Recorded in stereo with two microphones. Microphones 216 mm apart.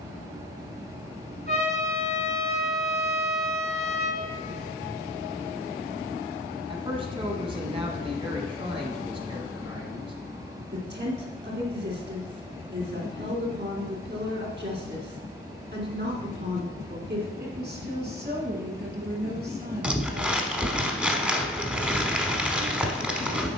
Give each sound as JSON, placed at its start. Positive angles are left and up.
{"t": 1.5, "sound": "a trumpet", "side_deg": -50, "distance_m": 2.0}
{"t": 6.7, "sound": "a man speaking", "side_deg": -20, "distance_m": 1.3}
{"t": 10.7, "sound": "a woman speaking", "side_deg": -50, "distance_m": 2.0}
{"t": 17.4, "sound": "a woman speaking", "side_deg": -45, "distance_m": 2.0}
{"t": 19.8, "sound": "crumpling", "side_deg": -5, "distance_m": 1.1}